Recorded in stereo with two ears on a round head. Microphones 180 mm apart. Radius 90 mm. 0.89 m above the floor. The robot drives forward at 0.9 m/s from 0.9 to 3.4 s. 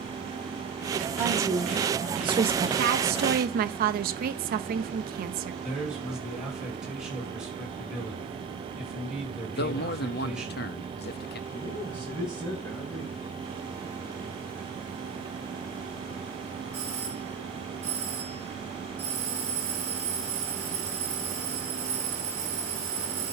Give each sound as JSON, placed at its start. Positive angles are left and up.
{"t": 1.2, "sound": "a woman speaking", "side_deg": -15, "distance_m": 2.0}
{"t": 2.8, "sound": "a woman speaking", "side_deg": -45, "distance_m": 0.8}
{"t": 5.6, "sound": "a man speaking", "side_deg": -5, "distance_m": 5.0}
{"t": 9.5, "sound": "a man speaking", "side_deg": 55, "distance_m": 0.7}
{"t": 11.5, "sound": "a man speaking", "side_deg": 10, "distance_m": 6.5}
{"t": 16.7, "sound": "a doorbell", "side_deg": -15, "distance_m": 4.0}